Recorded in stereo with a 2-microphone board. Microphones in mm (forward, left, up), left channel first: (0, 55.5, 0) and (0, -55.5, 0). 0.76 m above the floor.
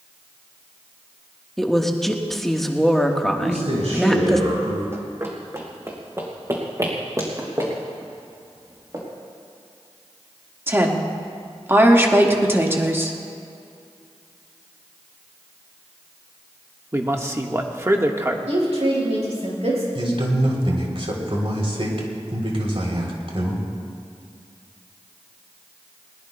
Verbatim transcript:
It was Gypsy's war cry. That the ten. Irish baked potatoes. We must see what further cart. You've treated me to some good. He's done nothing except for my sake and because I asked him.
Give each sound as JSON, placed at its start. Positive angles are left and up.
{"t": 1.6, "sound": "a woman speaking", "side_deg": 5, "distance_m": 1.2}
{"t": 3.4, "sound": "a man speaking", "side_deg": -85, "distance_m": 5.0}
{"t": 4.9, "sound": "running footsteps", "side_deg": -20, "distance_m": 1.9}
{"t": 10.7, "sound": "a woman speaking", "side_deg": -20, "distance_m": 1.5}
{"t": 16.9, "sound": "a man speaking", "side_deg": -25, "distance_m": 1.1}
{"t": 18.5, "sound": "a woman speaking", "side_deg": -85, "distance_m": 6.0}
{"t": 19.9, "sound": "a man speaking", "side_deg": -60, "distance_m": 3.0}